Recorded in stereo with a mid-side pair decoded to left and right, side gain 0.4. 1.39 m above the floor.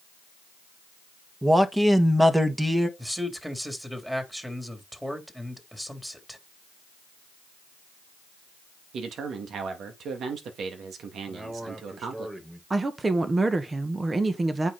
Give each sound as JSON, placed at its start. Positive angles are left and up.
{"t": 1.4, "sound": "a man speaking", "azimuth_deg": -10, "distance_m": 1.6}
{"t": 3.0, "sound": "a man speaking", "azimuth_deg": -5, "distance_m": 3.0}
{"t": 8.9, "sound": "a man speaking", "azimuth_deg": -65, "distance_m": 2.5}
{"t": 11.3, "sound": "a man speaking", "azimuth_deg": -10, "distance_m": 5.0}
{"t": 12.7, "sound": "a woman speaking", "azimuth_deg": -30, "distance_m": 1.5}